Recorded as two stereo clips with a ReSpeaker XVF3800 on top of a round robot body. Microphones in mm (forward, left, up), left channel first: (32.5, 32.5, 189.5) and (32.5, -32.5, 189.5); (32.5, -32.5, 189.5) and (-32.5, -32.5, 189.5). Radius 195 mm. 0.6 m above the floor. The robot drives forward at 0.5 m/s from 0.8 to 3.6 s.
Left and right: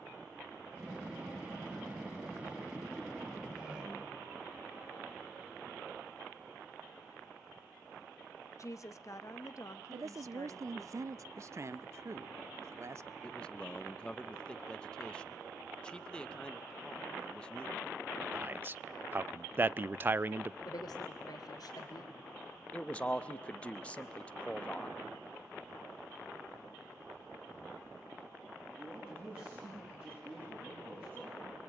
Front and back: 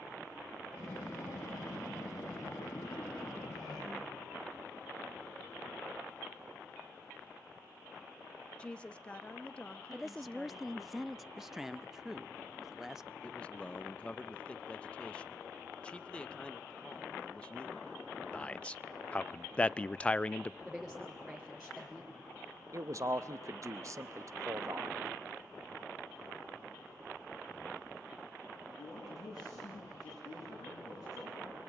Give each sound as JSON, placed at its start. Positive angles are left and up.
{"t": 3.4, "sound": "a man speaking", "azimuth_deg": -20, "distance_m": 9.0}
{"t": 8.6, "sound": "a woman speaking", "azimuth_deg": 70, "distance_m": 1.7}
{"t": 9.9, "sound": "a woman speaking", "azimuth_deg": -95, "distance_m": 0.7}
{"t": 11.4, "sound": "a man speaking", "azimuth_deg": -100, "distance_m": 0.8}
{"t": 13.2, "sound": "a man speaking", "azimuth_deg": 40, "distance_m": 1.2}
{"t": 18.3, "sound": "a man speaking", "azimuth_deg": -60, "distance_m": 0.8}
{"t": 20.6, "sound": "a woman speaking", "azimuth_deg": 95, "distance_m": 3.0}
{"t": 22.7, "sound": "a man speaking", "azimuth_deg": 155, "distance_m": 1.1}
{"t": 28.8, "sound": "a man speaking", "azimuth_deg": -20, "distance_m": 8.0}